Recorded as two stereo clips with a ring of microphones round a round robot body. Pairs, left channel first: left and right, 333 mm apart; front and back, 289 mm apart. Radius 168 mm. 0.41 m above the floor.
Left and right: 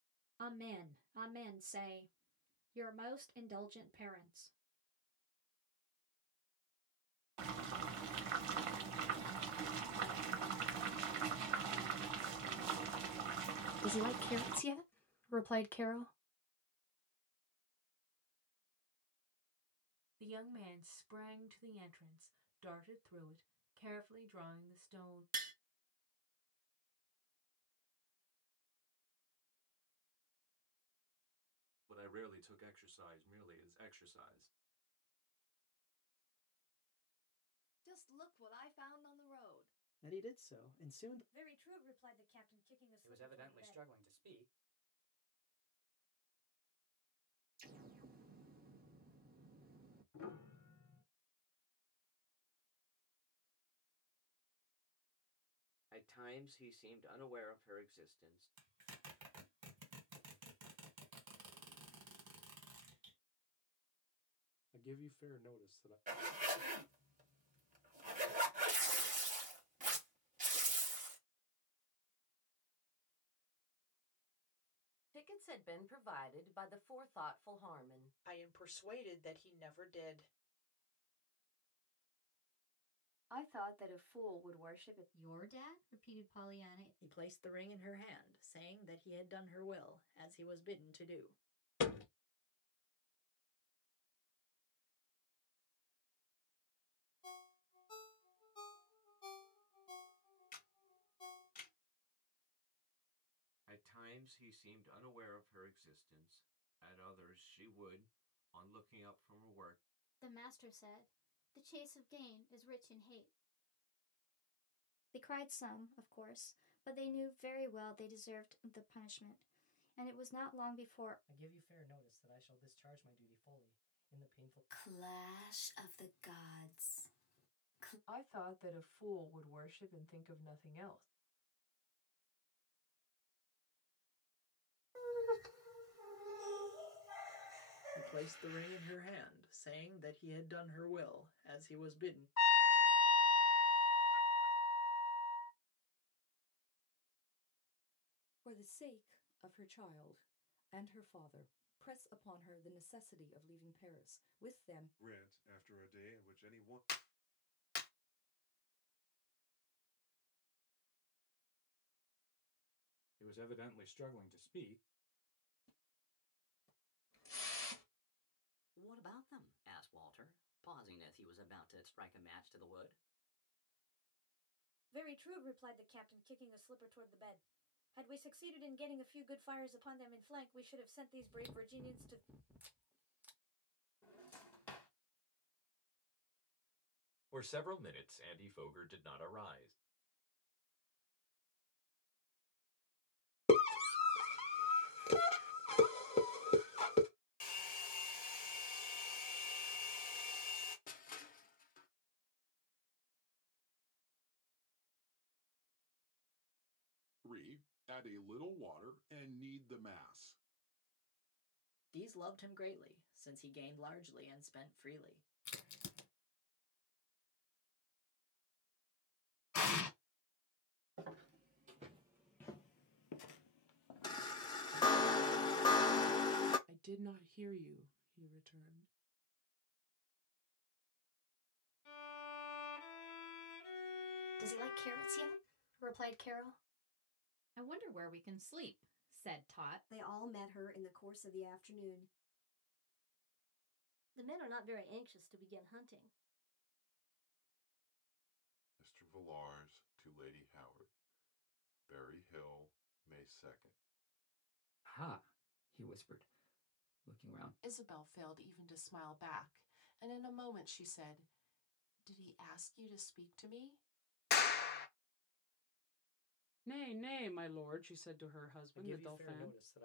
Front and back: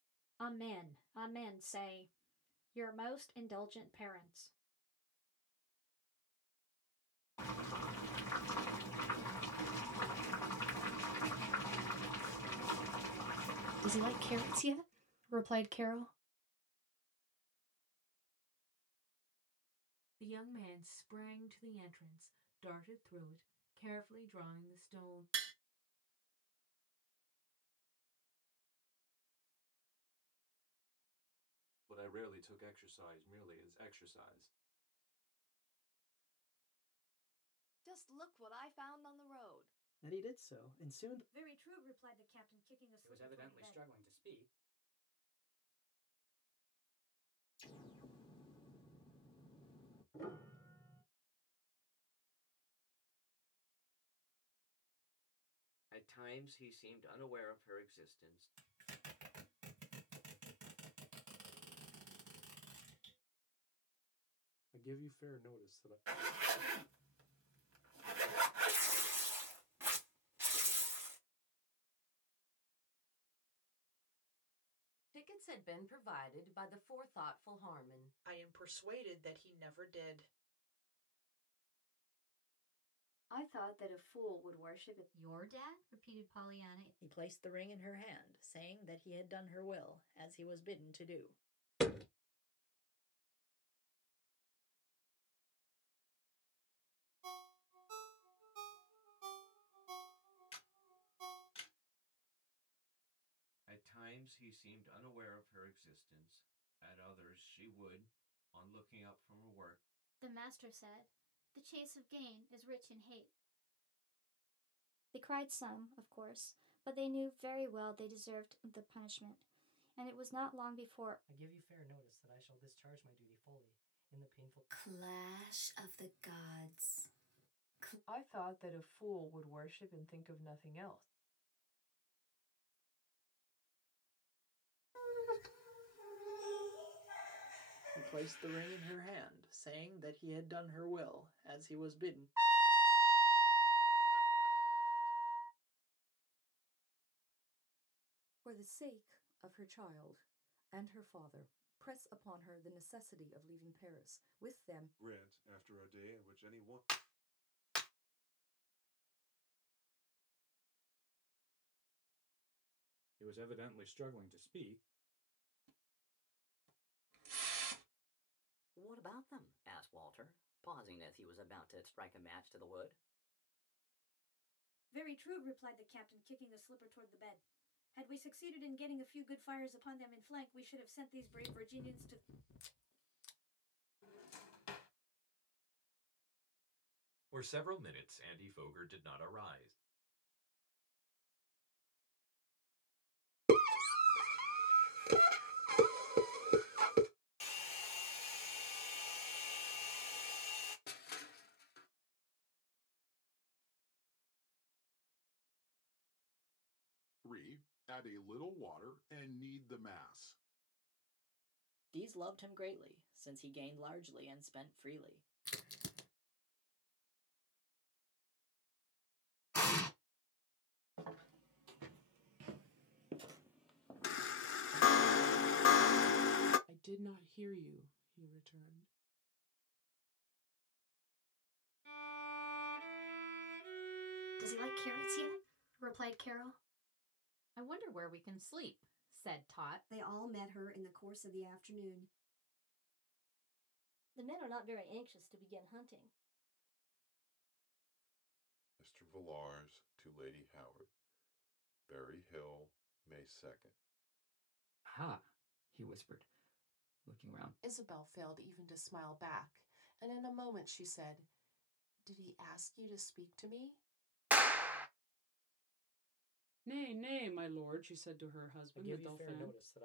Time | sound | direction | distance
0.4 | a woman speaking | 85° right | 0.9 m
7.4 | boiling | 85° right | 1.0 m
13.8 | a woman speaking | 165° left | 0.9 m
20.2 | a woman speaking | 115° right | 1.9 m
25.3 | tapping | 150° right | 0.5 m
31.9 | a man speaking | 115° right | 1.3 m
37.9 | a woman speaking | 85° left | 0.9 m
40.0 | a man speaking | 40° left | 0.8 m
41.3 | a woman speaking | 160° left | 1.9 m
43.0 | a man speaking | 125° right | 1.3 m
47.6 | an explosion | 60° right | 0.7 m
50.1 | a piano | 75° left | 1.7 m
55.9 | a man speaking | 5° right | 0.8 m
58.6 | a zipper | 115° right | 1.7 m
64.7 | a man speaking | 50° left | 0.9 m
66.1 | a zipper | 155° right | 1.4 m
68.7 | tearing paper | 110° right | 1.3 m
75.1 | a woman speaking | 10° left | 1.3 m
78.2 | a woman speaking | 150° left | 1.7 m
83.3 | a woman speaking | 10° right | 1.3 m
85.1 | a woman speaking | 155° left | 2.0 m
87.0 | a man speaking | 50° left | 1.0 m
91.8 | a thud | 90° left | 1.1 m
97.2 | a ringtone | 165° left | 0.8 m
100.5 | a camera shutter | 50° left | 1.3 m
103.7 | a man speaking | 120° right | 1.8 m
110.2 | a woman speaking | 165° left | 1.1 m
115.1 | a woman speaking | 130° left | 0.8 m
121.3 | a man speaking | 150° left | 1.8 m
124.7 | a woman speaking | 140° left | 1.8 m
128.1 | a woman speaking | 85° left | 1.6 m
134.9 | laughter | 20° right | 1.5 m
137.9 | a man speaking | 115° left | 1.3 m
142.4 | a trumpet | 100° left | 1.7 m
148.4 | a woman speaking | 120° left | 0.8 m
155.0 | a man speaking | 130° left | 1.2 m
156.9 | a clap | 85° left | 1.1 m
163.2 | a man speaking | 130° left | 0.9 m
165.7 | a splash | 170° left | 1.2 m
168.8 | a man speaking | 80° left | 1.1 m
174.9 | a woman speaking | 20° right | 1.3 m
181.2 | chewing | 10° right | 0.5 m
184.0 | a drawer | 5° left | 1.0 m
187.3 | a man speaking | 175° left | 1.6 m
193.5 | a scream | 150° left | 1.2 m
197.4 | a hair dryer | 50° left | 1.2 m
200.9 | crushing | 35° left | 0.6 m
207.2 | a man speaking | 50° right | 0.9 m
211.9 | a man speaking | 125° left | 1.3 m
215.4 | a crack | 75° left | 1.4 m
219.5 | an explosion | 85° left | 1.9 m
221.0 | footsteps | 145° right | 1.0 m
224.0 | a chime | 15° left | 0.6 m
226.7 | a woman speaking | 130° right | 0.8 m
231.8 | a violin | 125° left | 1.1 m
234.4 | a woman speaking | 145° left | 1.9 m
237.6 | a woman speaking | 125° right | 0.8 m
239.9 | a woman speaking | 130° left | 1.8 m
244.2 | a woman speaking | 120° right | 0.9 m
248.8 | a man speaking | 90° left | 1.4 m
254.8 | a man speaking | 140° left | 1.2 m
257.6 | a woman speaking | 100° left | 1.4 m
264.3 | a clap | 100° left | 0.6 m
266.7 | a woman speaking | 170° left | 0.8 m
268.8 | a man speaking | 65° left | 1.1 m